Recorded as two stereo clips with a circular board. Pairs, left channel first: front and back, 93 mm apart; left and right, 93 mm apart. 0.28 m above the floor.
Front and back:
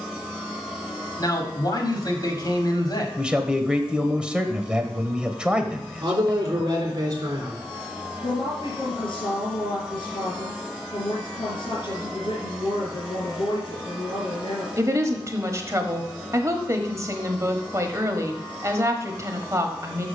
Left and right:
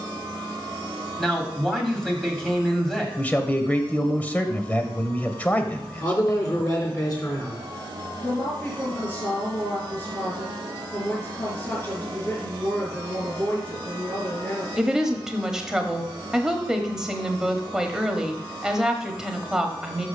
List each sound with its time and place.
1.2 s a man speaking: 5° left, 1.7 m
3.2 s a man speaking: 120° left, 0.9 m
6.0 s a man speaking: 135° left, 3 m
8.2 s a woman speaking: 25° left, 4.5 m
14.8 s a woman speaking: 170° right, 1.2 m